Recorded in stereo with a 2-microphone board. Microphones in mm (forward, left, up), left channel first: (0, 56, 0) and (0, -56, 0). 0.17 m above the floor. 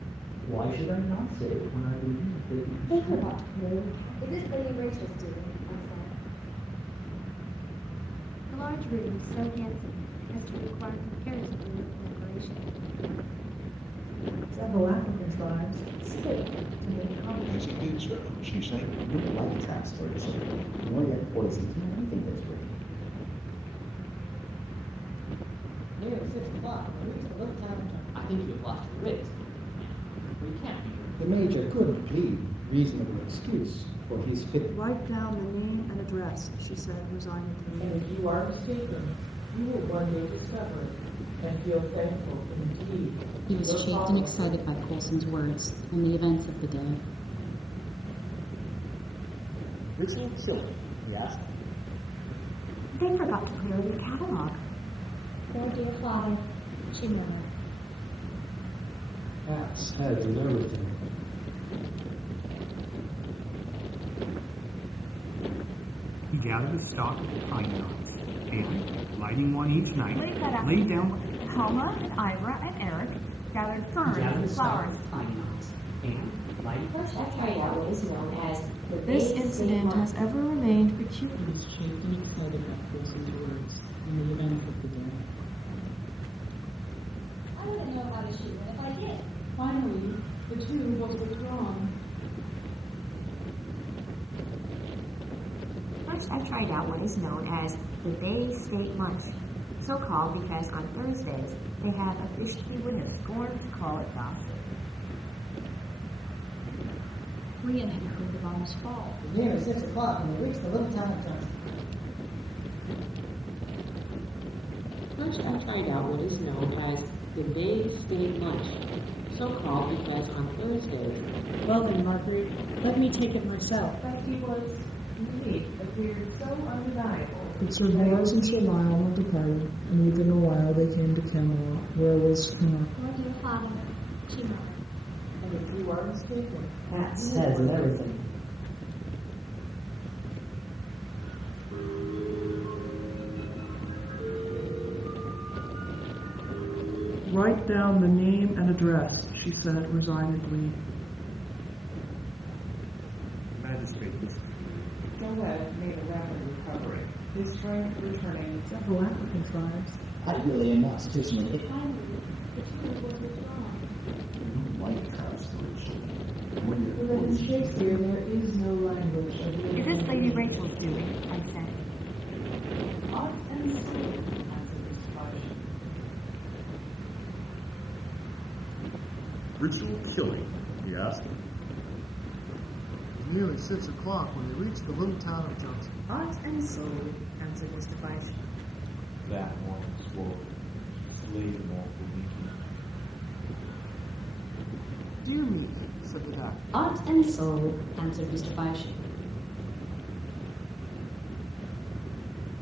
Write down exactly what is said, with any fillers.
Why should I not say it when I believe that it is Think true? about who is this lady Rachel, Stephen? I said. The large room, so handsome as to require comparatively little decoration. Several African tribes stick to their colors. As he did so, she said, "You don't like transfers, nor yet poisons, nor anything that's pretty." Nearly six o'clock. We used a little time to... I think you've lost your wits. We can't be. The major couldn't plead reasonable excuse for his fit. Write down the name and address, she said resignedly. And if you are mistaken, you will one day discover it and feel thankful indeed. He was shaped and excited by Coulson's words and the events of the day. Ritual chili, he asked. They forgot to clear the catalog. Oh, dear Father, she murmured. Cats had everything. He gathered a stalk of pine knots and, lighting one each night, laid down. Homa and Ivra and Eric gathered ferns and flowers. Pine knots and, lighting. First, I carried out what is known as the This incident has ever remained peculiar. He was shaped and excited by Coulson's words and the event of the day. I wouldn't know how to shoot it if I did. Finally, the tube was withdrawn. First, I tried out what is known as the Bay State Munch, so called because on Thursdays they have a fish he would have scorned to call it gossip. Leah had heard of Almost Fall. It was nearly six o'clock and we reached the little town of Johnson. First, I tried out what is known as the Bay State Munch, so called because on Thursdays. Well then, Marguerite, let me take it myself. But he was, indeed, appeared so undeniable. But Sir Bors and Sir Lionel had departed, and within a while they came to Camelot, where was Camelot. Oh, dear Father, she murmured. And if you are mistaken, cats heads and everything. Write down the name and address, she said resignedly. Magistrate. Joab made a rapid recovery, his strength returning. Several African tribes. I really am not sufficiently. Finally, the tube was withdrawn. You like constellation. But in Shakespeare, there is no language of the. Is this Lady Rachel's doing? I said. Art and soul answered this question. Ritual killing, he asked. It was nearly six o'clock when they reached the little town of Johnson. Art and soul, answered Mister Fyshe. That morning's work, slave more for weekend. Dear me, said the doctor. Art and soul, answered Mister Fyshe.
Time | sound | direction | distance
0.5 | a man speaking | 20° left (ahead or behind) | 7.5 m
2.8 | a woman speaking | 35° left (ahead or behind) | 5 m
4.2 | a woman speaking | 35° left (ahead or behind) | 8.5 m
8.5 | a woman speaking | 15° left (ahead or behind) | 1.8 m
14.5 | a woman speaking | 25° right (ahead or behind) | 7.5 m
17.5 | a man speaking | centre (ahead or behind) | 3.5 m
19.0 | a man speaking | 25° left (ahead or behind) | 7 m
25.9 | a man speaking | 80° right | 7 m
28.1 | a man speaking | 5° left (ahead or behind) | 7 m
31.2 | a man speaking | 65° right (ahead or behind) | 3.5 m
34.7 | a woman speaking | 35° left (ahead or behind) | 1.8 m
37.8 | a woman speaking | 60° right (ahead or behind) | 8.5 m
43.5 | a woman speaking | 45° left (ahead or behind) | 1.5 m
50.0 | a man speaking | 35° right (ahead or behind) | 4 m
52.9 | a woman speaking | 20° left (ahead or behind) | 1.9 m
55.5 | a woman speaking | 65° left (ahead or behind) | 2.5 m
59.5 | a man speaking | 50° right (ahead or behind) | 5 m
66.3 | a man speaking | 20° right (ahead or behind) | 1.5 m
70.2 | a woman speaking | 25° left (ahead or behind) | 1.1 m
74.0 | a man speaking | 5° right (ahead or behind) | 9.5 m
76.9 | a woman speaking | 80° right | 9.5 m
79.1 | a woman speaking | centre (ahead or behind) | 1.2 m
81.4 | a woman speaking | 55° left (ahead or behind) | 2.5 m
87.5 | a woman speaking | 65° right (ahead or behind) | 6.5 m
89.6 | a woman speaking | 45° left (ahead or behind) | 5.5 m
96.1 | a woman speaking | 25° right (ahead or behind) | 2.0 m
102.7 | a woman speaking | 20° left (ahead or behind) | 1.6 m
107.6 | a woman speaking | 10° right (ahead or behind) | 1.7 m
109.2 | a man speaking | 40° left (ahead or behind) | 6 m
115.2 | a woman speaking | 50° left (ahead or behind) | 2.5 m
121.7 | a man speaking | 60° left (ahead or behind) | 1.9 m
124.0 | a woman speaking | 15° left (ahead or behind) | 6.5 m
127.6 | a woman speaking | 35° left (ahead or behind) | 2 m
133.0 | a woman speaking | 50° right (ahead or behind) | 2.5 m
135.4 | a woman speaking | 45° right (ahead or behind) | 4.5 m
136.9 | a man speaking | 25° right (ahead or behind) | 5 m
141.7 | a piano | 65° right (ahead or behind) | 10 m
147.3 | a woman speaking | 15° left (ahead or behind) | 2 m
153.6 | a man speaking | 25° right (ahead or behind) | 3.5 m
155.2 | a woman speaking | 25° right (ahead or behind) | 4.5 m
158.7 | a woman speaking | 25° left (ahead or behind) | 2.5 m
160.2 | a man speaking | 45° right (ahead or behind) | 2.5 m
161.7 | a woman speaking | 70° right (ahead or behind) | 5 m
164.3 | a man speaking | 25° left (ahead or behind) | 9 m
167.0 | a woman speaking | 5° left (ahead or behind) | 6 m
169.8 | a woman speaking | 20° left (ahead or behind) | 1.4 m
173.1 | a woman speaking | 55° right (ahead or behind) | 9.5 m
179.6 | a man speaking | 30° left (ahead or behind) | 2 m
183.2 | a man speaking | 40° left (ahead or behind) | 1.3 m
186.1 | a woman speaking | 30° right (ahead or behind) | 2.5 m
189.3 | a man speaking | 10° right (ahead or behind) | 5.5 m
195.2 | a woman speaking | 35° left (ahead or behind) | 1.4 m
196.7 | a woman speaking | 5° right (ahead or behind) | 4.5 m